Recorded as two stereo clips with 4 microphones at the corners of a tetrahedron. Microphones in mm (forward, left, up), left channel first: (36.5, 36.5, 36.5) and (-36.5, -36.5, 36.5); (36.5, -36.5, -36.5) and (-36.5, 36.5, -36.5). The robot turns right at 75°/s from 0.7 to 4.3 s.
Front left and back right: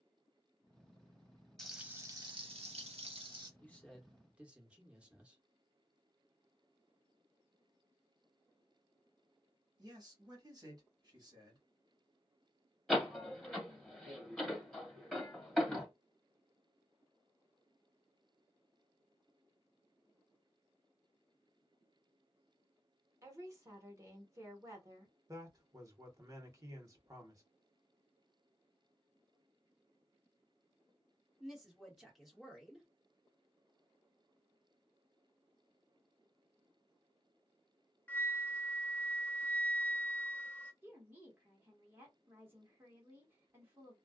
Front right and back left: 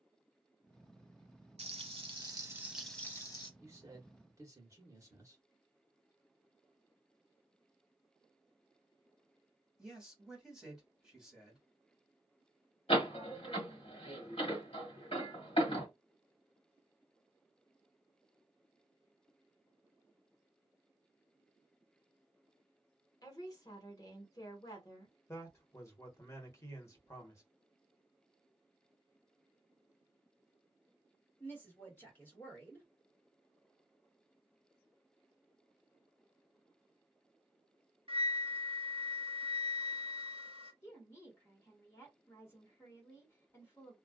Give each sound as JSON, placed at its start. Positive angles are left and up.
{"t": 1.6, "sound": "frying", "azimuth_deg": 130, "distance_m": 0.8}
{"t": 3.6, "sound": "a man speaking", "azimuth_deg": 105, "distance_m": 1.1}
{"t": 9.8, "sound": "a man speaking", "azimuth_deg": -145, "distance_m": 1.4}
{"t": 12.9, "sound": "a door slam", "azimuth_deg": -40, "distance_m": 1.3}
{"t": 23.2, "sound": "a woman speaking", "azimuth_deg": -85, "distance_m": 1.1}
{"t": 25.3, "sound": "a man speaking", "azimuth_deg": -90, "distance_m": 1.0}
{"t": 31.4, "sound": "a woman speaking", "azimuth_deg": -50, "distance_m": 1.2}
{"t": 38.1, "sound": "a flute", "azimuth_deg": 120, "distance_m": 0.6}
{"t": 40.8, "sound": "a woman speaking", "azimuth_deg": -85, "distance_m": 1.1}